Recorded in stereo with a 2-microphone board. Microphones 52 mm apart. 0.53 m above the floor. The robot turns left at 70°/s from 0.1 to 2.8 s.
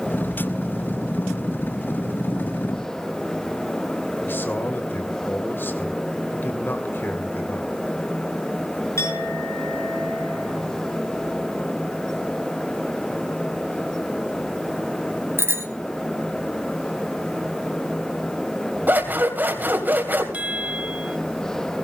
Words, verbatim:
He saw that they were all asleep and did not care to get up.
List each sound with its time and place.
4.2 s a man speaking: 40° left (ahead or behind), 2.5 m
9.0 s a clink: 60° left (ahead or behind), 6 m
15.4 s a bicycle bell: 55° right (ahead or behind), 3 m
18.9 s scissors: 35° right (ahead or behind), 3 m
20.3 s a chime: 30° right (ahead or behind), 1.4 m